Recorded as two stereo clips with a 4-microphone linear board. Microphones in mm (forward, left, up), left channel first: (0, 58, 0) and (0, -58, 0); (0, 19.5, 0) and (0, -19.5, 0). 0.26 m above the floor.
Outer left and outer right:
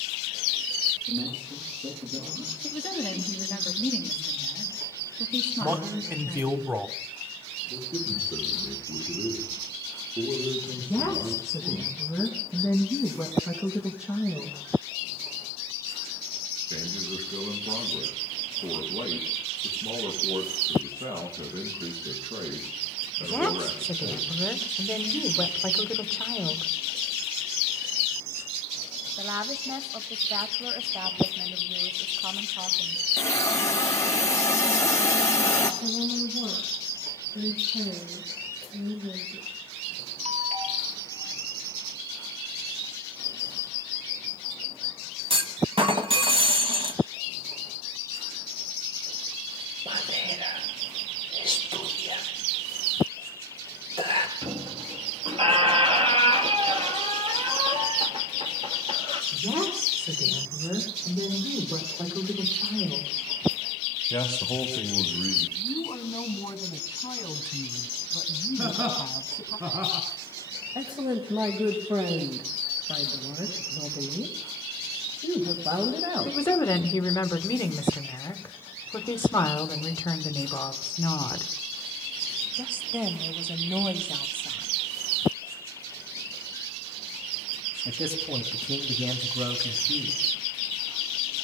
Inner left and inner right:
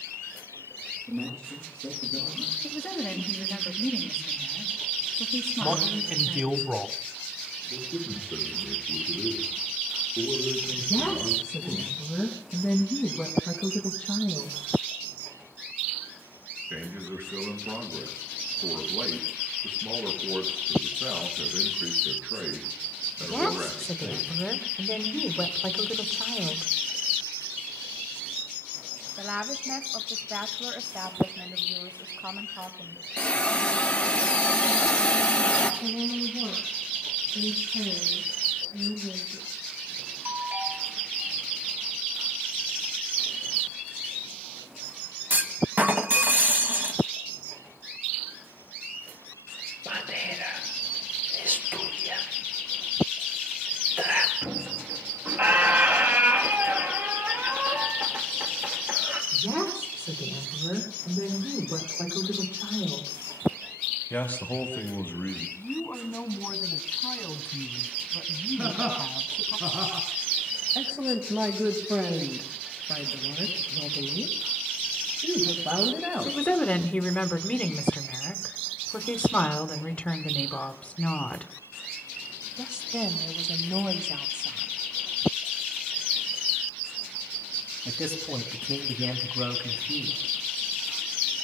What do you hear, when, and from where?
1.1 s a man speaking: 85° right, 8 m
2.6 s a woman speaking: 10° left (ahead or behind), 5.5 m
5.6 s a man speaking: 20° right (ahead or behind), 1.5 m
7.7 s a man speaking: 40° right (ahead or behind), 6 m
10.8 s a woman speaking: 5° right (ahead or behind), 3.5 m
16.7 s a man speaking: 70° right (ahead or behind), 4.5 m
23.2 s a woman speaking: 5° left (ahead or behind), 1.0 m
29.2 s a woman speaking: 30° right (ahead or behind), 1.1 m
33.2 s a hiss: 25° left (ahead or behind), 2.5 m
35.8 s a woman speaking: 65° right (ahead or behind), 6 m
40.2 s a doorbell: 70° right (ahead or behind), 8 m
45.3 s a clunk: 50° right (ahead or behind), 1.4 m
49.9 s whispering: 50° right (ahead or behind), 4 m
54.4 s a squeak: 55° right (ahead or behind), 1.3 m
59.3 s a woman speaking: 40° right (ahead or behind), 9.5 m
64.1 s a man speaking: 40° left (ahead or behind), 4.5 m
65.6 s a woman speaking: 45° left (ahead or behind), 2.5 m
68.6 s laughter: 30° right (ahead or behind), 3.5 m
70.8 s a woman speaking: 40° right (ahead or behind), 1.8 m
76.2 s a woman speaking: 25° left (ahead or behind), 1.1 m
82.6 s a woman speaking: 20° right (ahead or behind), 1.4 m
87.8 s a man speaking: 55° right (ahead or behind), 2 m